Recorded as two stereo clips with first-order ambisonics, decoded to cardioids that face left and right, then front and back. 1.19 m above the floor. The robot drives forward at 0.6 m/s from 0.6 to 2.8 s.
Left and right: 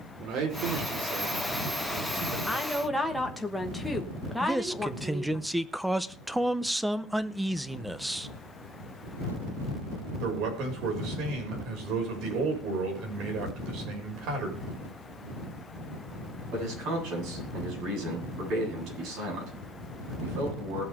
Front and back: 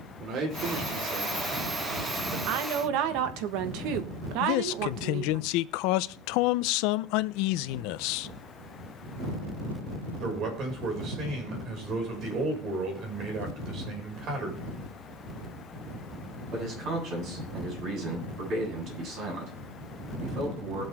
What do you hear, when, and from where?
0.2 s a man speaking: 125° right, 4 m; by 2.4 s 135° right, 5 m
2.5 s a woman speaking: straight behind, 1.4 m
4.4 s a man speaking: 5° right, 0.6 m
10.2 s a man speaking: 130° right, 6 m
16.5 s a man speaking: 130° right, 9 m